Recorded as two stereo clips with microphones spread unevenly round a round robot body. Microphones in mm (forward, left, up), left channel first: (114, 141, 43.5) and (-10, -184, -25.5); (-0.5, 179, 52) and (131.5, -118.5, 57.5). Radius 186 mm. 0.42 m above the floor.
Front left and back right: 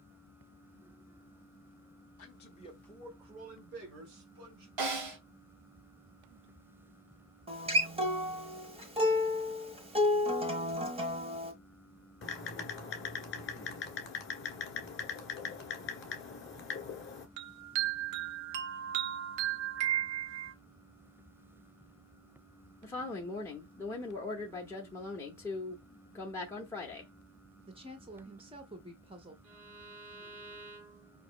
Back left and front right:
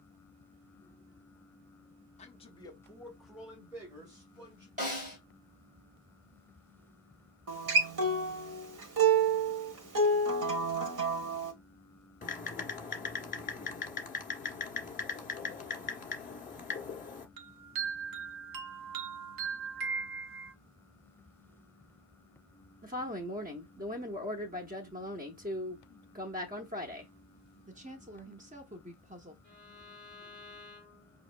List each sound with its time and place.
2.2 s a man speaking: 75° left, 1.1 m; by 4.7 s 140° right, 2.5 m
4.8 s a snare drum: 135° right, 3 m
7.5 s a guitar: 40° right, 1.4 m
12.2 s typing on a keyboard: 105° left, 1.4 m
17.4 s a chime: 105° right, 0.5 m
22.8 s a woman speaking: 25° right, 0.9 m
27.7 s a woman speaking: 100° right, 0.8 m
29.4 s a violin: 135° right, 3 m